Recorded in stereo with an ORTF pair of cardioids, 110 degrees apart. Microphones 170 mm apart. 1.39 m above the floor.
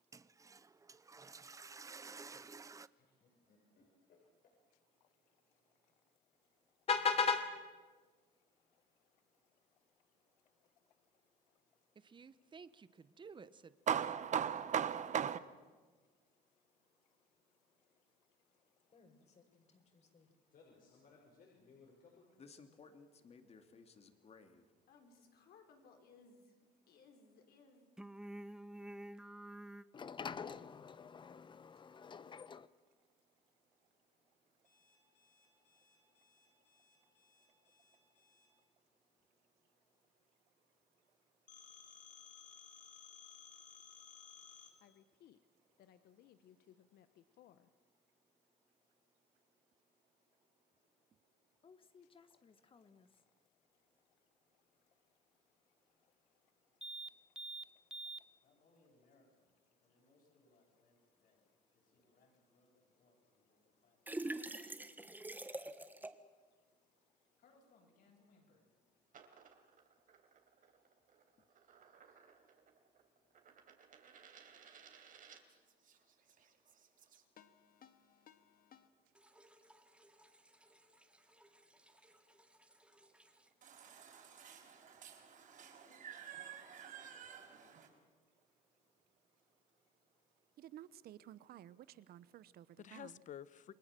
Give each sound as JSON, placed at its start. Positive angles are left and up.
{"t": 0.1, "sound": "a toilet flushing", "azimuth_deg": -20, "distance_m": 0.6}
{"t": 3.0, "sound": "laughter", "azimuth_deg": 65, "distance_m": 6.0}
{"t": 6.9, "sound": "a car horn", "azimuth_deg": 40, "distance_m": 2.5}
{"t": 11.9, "sound": "a woman speaking", "azimuth_deg": -30, "distance_m": 0.8}
{"t": 13.9, "sound": "hammering", "azimuth_deg": -45, "distance_m": 1.0}
{"t": 18.9, "sound": "a woman speaking", "azimuth_deg": 40, "distance_m": 5.0}
{"t": 20.5, "sound": "a man speaking", "azimuth_deg": 55, "distance_m": 6.0}
{"t": 22.4, "sound": "a man speaking", "azimuth_deg": 35, "distance_m": 2.5}
{"t": 24.9, "sound": "a woman speaking", "azimuth_deg": 65, "distance_m": 5.5}
{"t": 28.0, "sound": "singing", "azimuth_deg": -5, "distance_m": 0.6}
{"t": 29.9, "sound": "a sliding door", "azimuth_deg": 30, "distance_m": 0.8}
{"t": 34.6, "sound": "an alarm clock", "azimuth_deg": 60, "distance_m": 10.0}
{"t": 41.5, "sound": "a phone ringing", "azimuth_deg": 50, "distance_m": 8.0}
{"t": 44.8, "sound": "a woman speaking", "azimuth_deg": 70, "distance_m": 1.1}
{"t": 51.6, "sound": "a woman speaking", "azimuth_deg": 30, "distance_m": 1.2}
{"t": 56.8, "sound": "an alarm", "azimuth_deg": -5, "distance_m": 0.7}
{"t": 58.4, "sound": "a man speaking", "azimuth_deg": 60, "distance_m": 9.5}
{"t": 64.1, "sound": "a splash", "azimuth_deg": -10, "distance_m": 1.4}
{"t": 67.4, "sound": "a man speaking", "azimuth_deg": 65, "distance_m": 10.0}
{"t": 69.1, "sound": "a dropped coin", "azimuth_deg": -55, "distance_m": 3.0}
{"t": 75.5, "sound": "whispering", "azimuth_deg": -50, "distance_m": 3.5}
{"t": 77.4, "sound": "a ringtone", "azimuth_deg": 60, "distance_m": 1.6}
{"t": 79.2, "sound": "dripping", "azimuth_deg": -5, "distance_m": 2.5}
{"t": 83.6, "sound": "a baby crying", "azimuth_deg": -50, "distance_m": 5.5}
{"t": 90.6, "sound": "a woman speaking", "azimuth_deg": -65, "distance_m": 0.9}
{"t": 92.8, "sound": "a woman speaking", "azimuth_deg": 50, "distance_m": 0.9}